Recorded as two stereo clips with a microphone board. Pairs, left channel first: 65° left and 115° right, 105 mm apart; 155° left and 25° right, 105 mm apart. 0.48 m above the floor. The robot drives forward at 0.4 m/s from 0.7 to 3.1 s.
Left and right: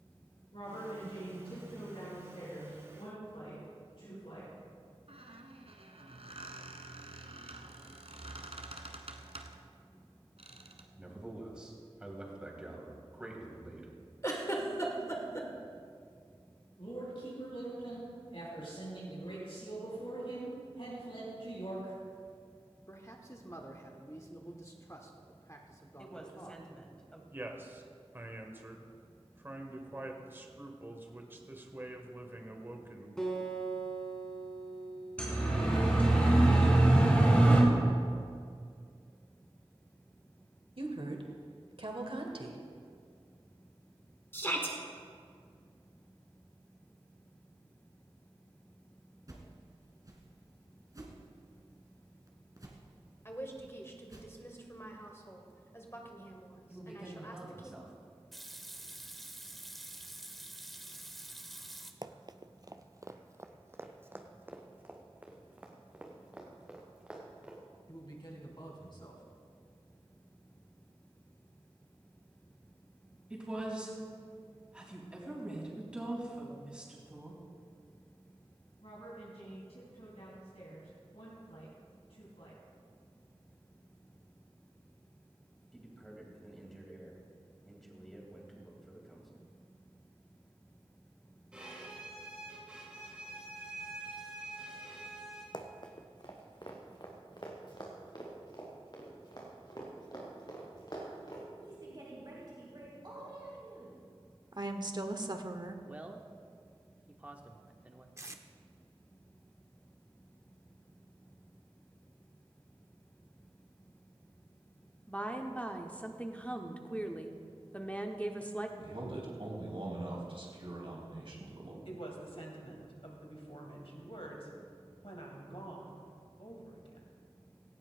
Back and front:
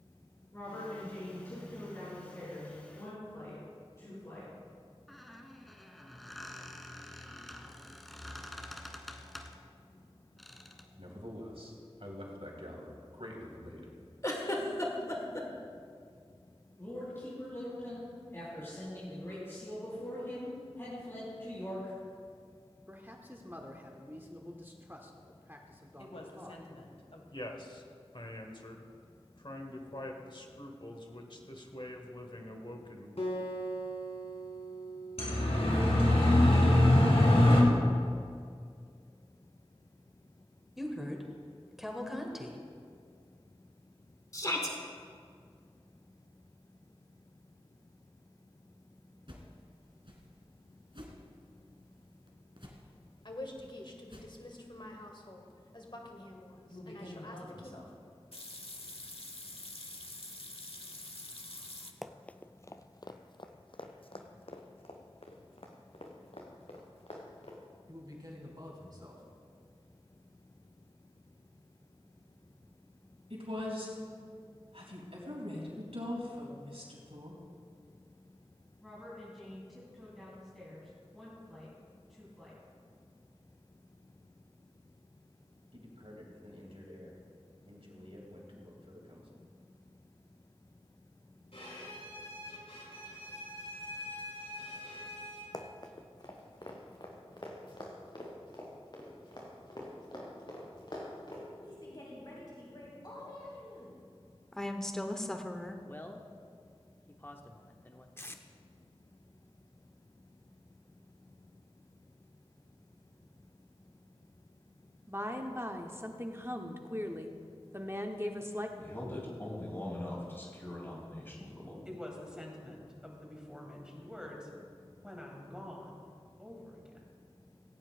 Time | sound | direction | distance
0.5 | a woman speaking | 90° left | 6.5 m
5.1 | a squeak | 115° right | 1.2 m
11.0 | a man speaking | 35° right | 3 m
14.2 | a giggle | 115° left | 1.9 m
16.8 | a man speaking | 90° left | 4.5 m
22.9 | a man speaking | 30° left | 1.2 m
26.0 | a woman speaking | 150° left | 2 m
27.3 | a man speaking | straight behind | 1.7 m
33.2 | a guitar | 150° left | 3.5 m
35.2 | a siren | 145° left | 5.5 m
40.8 | a woman speaking | 110° right | 1.7 m
44.3 | a shout | 125° left | 1.5 m
49.3 | a whoosh | 60° right | 2 m
53.2 | a woman speaking | 130° left | 2.0 m
56.7 | a man speaking | 165° left | 3 m
58.3 | a running tap | 155° left | 1.0 m
62.0 | running footsteps | 110° right | 0.6 m
67.9 | a man speaking | 25° left | 3.5 m
73.3 | a woman speaking | 35° right | 4 m
78.8 | a woman speaking | 65° left | 3 m
85.7 | a man speaking | 20° right | 3.5 m
91.5 | a violin | 165° left | 6 m
95.5 | running footsteps | 110° left | 1.4 m
101.6 | a woman speaking | 160° right | 3 m
104.5 | a woman speaking | 120° right | 1.1 m
105.8 | a man speaking | 165° right | 0.8 m
108.2 | tape being pulled | 155° right | 0.8 m
115.1 | a woman speaking | 5° left | 1.0 m
118.8 | a man speaking | 135° right | 3.5 m
121.8 | a woman speaking | 60° left | 2.5 m